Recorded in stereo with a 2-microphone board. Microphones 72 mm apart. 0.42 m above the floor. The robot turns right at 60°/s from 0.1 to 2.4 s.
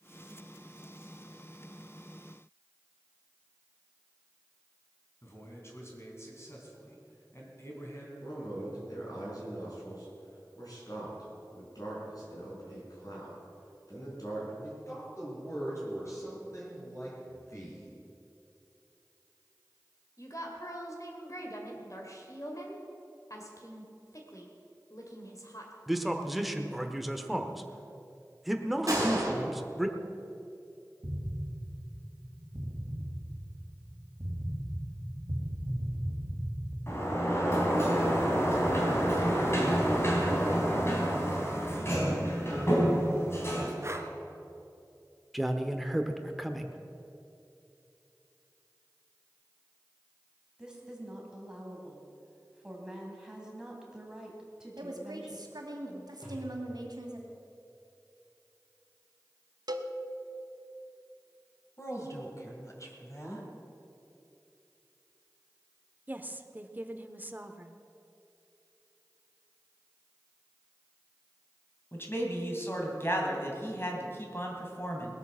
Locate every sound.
5.2 s a man speaking: 40° left (ahead or behind), 3.5 m
8.2 s a man speaking: 60° left (ahead or behind), 6 m
14.6 s a man speaking: 45° left (ahead or behind), 6.5 m
20.2 s a woman speaking: 50° left (ahead or behind), 1.9 m
25.9 s a man speaking: centre (ahead or behind), 1.0 m
28.9 s a gunshot: 50° right (ahead or behind), 3.5 m
31.0 s an explosion: 60° right (ahead or behind), 2.5 m
36.9 s a sliding door: 40° left (ahead or behind), 3 m
43.8 s breathing: 40° right (ahead or behind), 1.2 m
45.3 s a man speaking: centre (ahead or behind), 0.8 m
50.6 s a woman speaking: 10° right (ahead or behind), 3 m
54.8 s a woman speaking: 70° right (ahead or behind), 2.5 m
56.2 s a thud: 80° left, 6 m
59.7 s a cowbell: 70° right (ahead or behind), 0.8 m
61.8 s a woman speaking: 45° left (ahead or behind), 2.5 m
66.1 s a woman speaking: 25° right (ahead or behind), 0.8 m
71.9 s a man speaking: 35° left (ahead or behind), 2.5 m